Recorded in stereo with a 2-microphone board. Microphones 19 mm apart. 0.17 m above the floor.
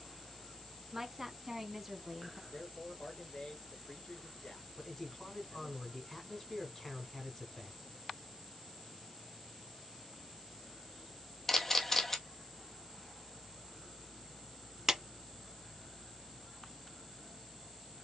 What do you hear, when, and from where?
0.9 s a woman speaking: 20° right (ahead or behind), 2 m; by 2.4 s 5° right (ahead or behind), 1.7 m
2.5 s a man speaking: 50° left (ahead or behind), 2.5 m
4.8 s a man speaking: 10° left (ahead or behind), 1.9 m
11.5 s a camera shutter: 20° left (ahead or behind), 1.4 m
14.9 s a clap: 20° right (ahead or behind), 0.9 m